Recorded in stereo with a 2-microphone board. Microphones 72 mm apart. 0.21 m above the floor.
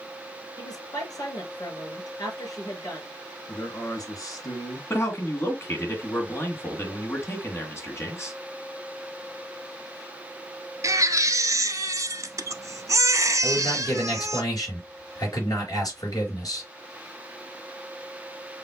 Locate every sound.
0.6 s a woman speaking: 70° left (ahead or behind), 4 m
3.5 s a man speaking: 65° left (ahead or behind), 2.5 m
4.9 s a man speaking: 40° left (ahead or behind), 2 m
10.8 s a baby crying: 50° right (ahead or behind), 0.7 m
13.4 s a man speaking: 65° left (ahead or behind), 4 m